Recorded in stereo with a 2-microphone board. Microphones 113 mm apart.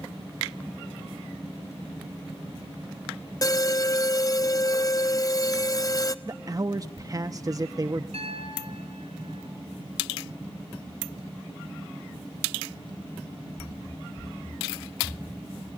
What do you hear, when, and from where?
3.4 s an alarm: 35° left (ahead or behind), 0.8 m
6.2 s a man speaking: 35° right (ahead or behind), 0.5 m
8.1 s a piano: 75° right (ahead or behind), 4 m
13.6 s running footsteps: 10° left (ahead or behind), 0.6 m; by 15.8 s 60° left (ahead or behind), 2.5 m